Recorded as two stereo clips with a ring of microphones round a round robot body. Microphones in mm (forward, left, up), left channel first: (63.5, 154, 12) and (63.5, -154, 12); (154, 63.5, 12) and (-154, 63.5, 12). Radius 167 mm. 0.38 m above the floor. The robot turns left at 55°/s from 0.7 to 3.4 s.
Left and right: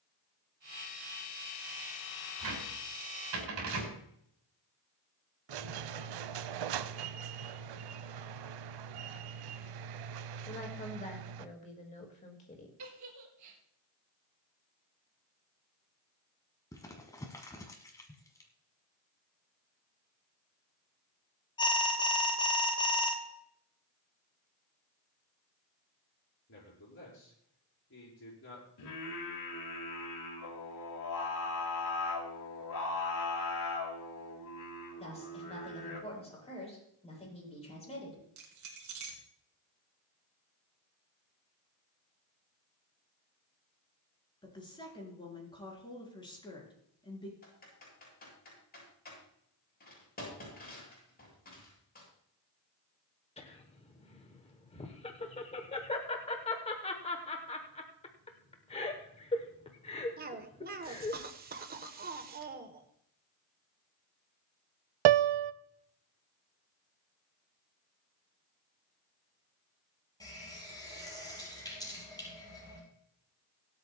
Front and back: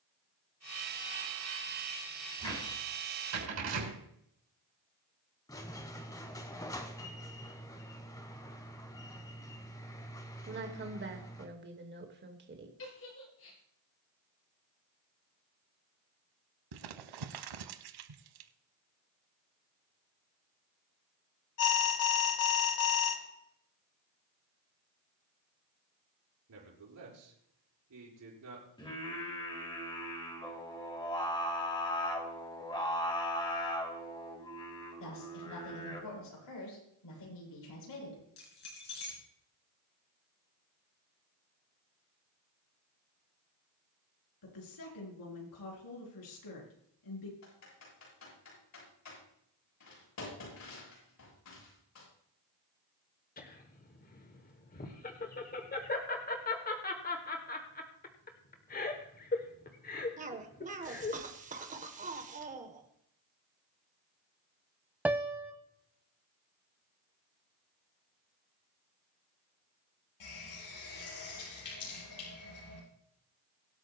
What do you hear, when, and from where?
2.4 s a cupboard door: 80° right, 5.5 m; by 4.0 s 135° right, 5.5 m
5.5 s a squeak: 80° right, 0.7 m
10.5 s a woman speaking: 150° left, 1.8 m
12.8 s a giggle: 55° right, 3 m
16.7 s crumpling: 170° left, 1.0 m
21.6 s an alarm: 20° left, 1.3 m
26.5 s a man speaking: 145° left, 6 m
28.8 s singing: 75° left, 3.5 m
35.0 s a woman speaking: 20° left, 9 m
38.4 s keys jangling: 60° right, 3 m
44.4 s a woman speaking: 15° left, 4.5 m
47.4 s typing on a keyboard: 30° left, 8.5 m
53.4 s laughter: 35° left, 1.2 m
60.2 s a cough: 130° right, 1.3 m
65.0 s a piano: 95° right, 0.5 m
70.2 s a running tap: 10° left, 8 m